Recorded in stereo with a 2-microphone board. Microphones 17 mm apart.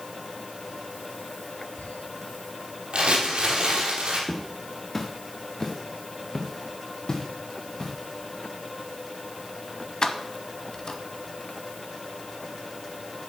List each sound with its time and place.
2.9 s crumpling: 75° right (ahead or behind), 3.5 m
4.3 s footsteps: 5° left (ahead or behind), 2 m; by 7.9 s 45° left (ahead or behind), 3 m
10.0 s keys jangling: 40° left (ahead or behind), 0.9 m